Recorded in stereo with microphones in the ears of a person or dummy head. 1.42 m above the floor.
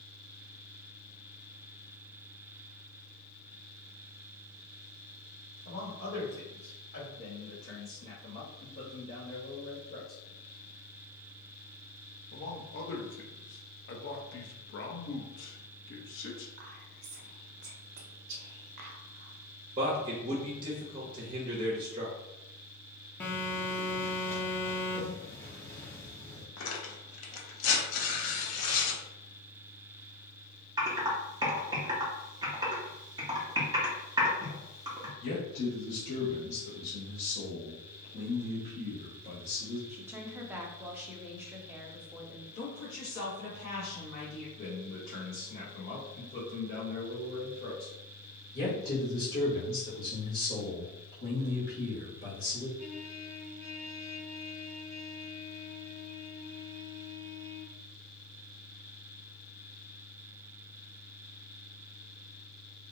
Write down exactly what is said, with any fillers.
Among other things, I've been to try and snap them up and put them down their little red throats. Among other things, I bought these brown boots, gave six. But it would be difficult to hinder their destruction. Yet did the disturbance that was in his soul plainly appear by the solicitude. She turned her back while she arranged her hair before them. Don't put yourself in a passion, my dear. Then the turn snapped them up and put them down their little red throats. Yet did the disturbance that was in his soul plainly appear by the solicitude.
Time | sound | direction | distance
5.7 | a man speaking | 55° left (ahead or behind) | 1.7 m
7.2 | a man speaking | 55° left (ahead or behind) | 1.0 m
12.3 | a man speaking | 60° left (ahead or behind) | 0.5 m
16.6 | whispering | 60° right (ahead or behind) | 0.5 m
19.8 | a man speaking | 20° right (ahead or behind) | 0.5 m
23.2 | a phone buzzing | 15° left (ahead or behind) | 0.5 m
26.6 | tearing paper | 75° left (ahead or behind) | 0.7 m
30.8 | typing on a keyboard | 20° right (ahead or behind) | 0.5 m
35.2 | a man speaking | 45° left (ahead or behind) | 0.9 m
39.9 | a woman speaking | 10° right (ahead or behind) | 0.5 m
42.5 | a woman speaking | 60° left (ahead or behind) | 1.3 m
44.6 | a man speaking | 45° left (ahead or behind) | 1.1 m
48.5 | a man speaking | 45° left (ahead or behind) | 1.4 m
52.8 | a trumpet | 75° left (ahead or behind) | 1.8 m